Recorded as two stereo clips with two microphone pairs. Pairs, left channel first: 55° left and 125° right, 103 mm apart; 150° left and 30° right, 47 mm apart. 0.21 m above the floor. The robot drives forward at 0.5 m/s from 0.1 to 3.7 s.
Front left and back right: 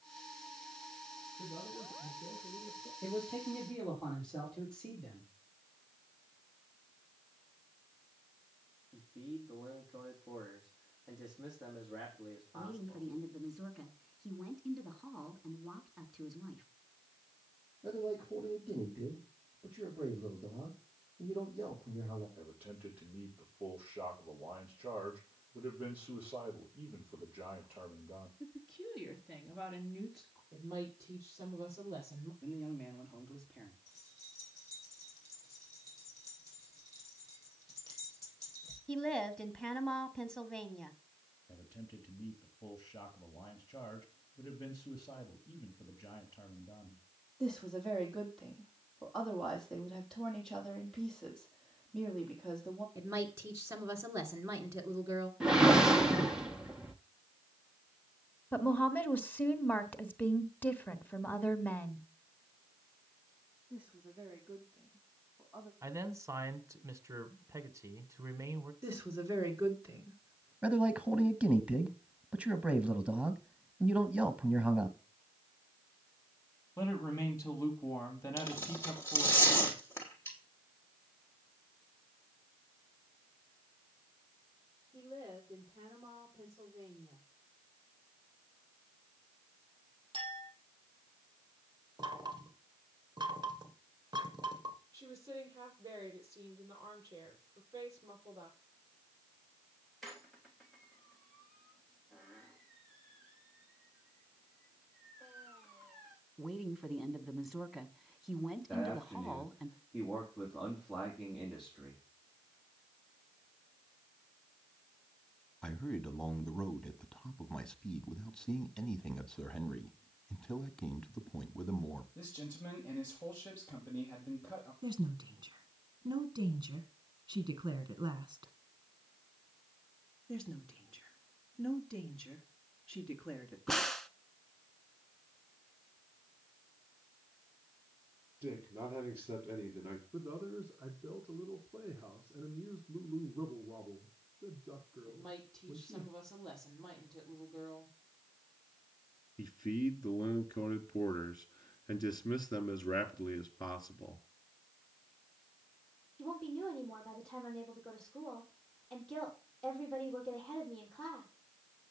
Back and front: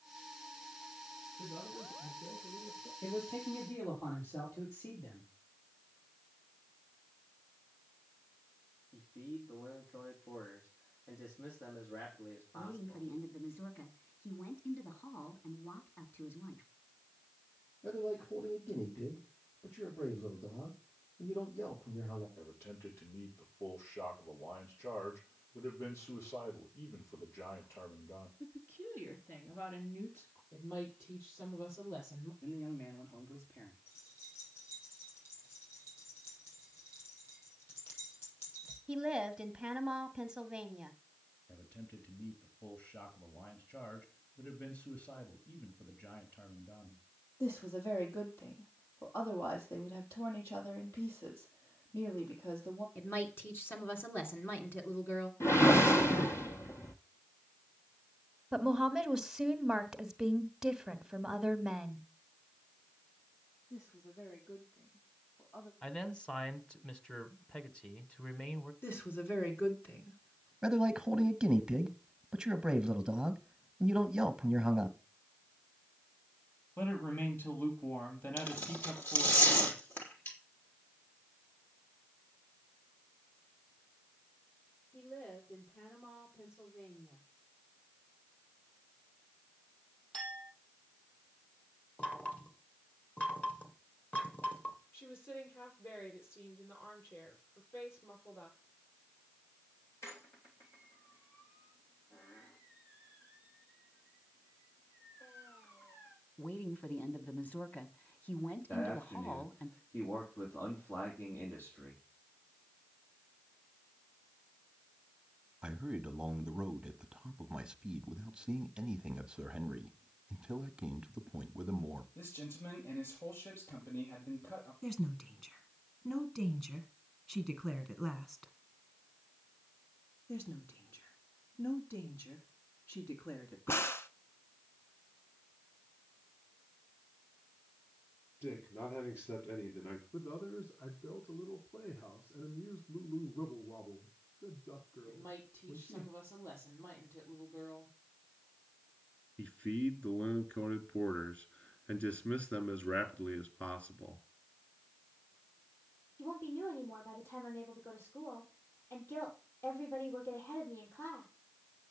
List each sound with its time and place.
1.4 s a man speaking: 100° left, 5 m; by 2.9 s 110° left, 5.5 m
3.0 s a man speaking: 135° left, 6 m
8.9 s a man speaking: 150° left, 7.5 m
12.5 s a woman speaking: 145° left, 2.5 m
17.8 s a man speaking: 160° left, 6 m
22.4 s a man speaking: 160° left, 8 m
28.4 s a woman speaking: 145° left, 4 m
30.5 s a woman speaking: 170° left, 7 m
32.4 s a man speaking: 135° left, 4 m
33.9 s keys jangling: 175° right, 6.5 m
38.9 s a woman speaking: 5° right, 1.3 m
41.5 s a man speaking: 110° left, 3 m
47.4 s a woman speaking: 140° left, 5.5 m
53.0 s a woman speaking: 175° left, 2.5 m
55.4 s a whoosh: 150° left, 1.3 m
58.5 s a woman speaking: 35° left, 1.1 m
63.7 s a woman speaking: 160° left, 8 m
65.8 s a man speaking: 160° right, 1.1 m
68.8 s a woman speaking: 175° left, 3 m
70.6 s a man speaking: 75° right, 1.0 m
76.8 s a man speaking: 115° left, 4 m
78.4 s tearing paper: 115° left, 2.5 m
84.9 s a woman speaking: 175° left, 7 m
90.1 s a clink: 145° right, 4.5 m
92.0 s knocking: 160° right, 1.7 m
94.9 s a woman speaking: straight behind, 5.5 m
100.0 s a squeak: 140° left, 3 m
106.4 s a woman speaking: 145° left, 1.2 m
108.7 s a man speaking: 145° left, 6 m
115.6 s a man speaking: 10° right, 1.0 m
122.2 s a man speaking: 125° left, 6.5 m
124.8 s a woman speaking: 135° right, 1.9 m
130.3 s a woman speaking: 135° left, 2.5 m
133.7 s a crack: 140° left, 0.6 m
138.4 s a man speaking: 165° left, 4 m
140.1 s a man speaking: 165° left, 1.7 m
145.1 s a woman speaking: 135° left, 7 m
149.4 s a man speaking: 100° left, 2.5 m
156.2 s a woman speaking: 135° left, 6.5 m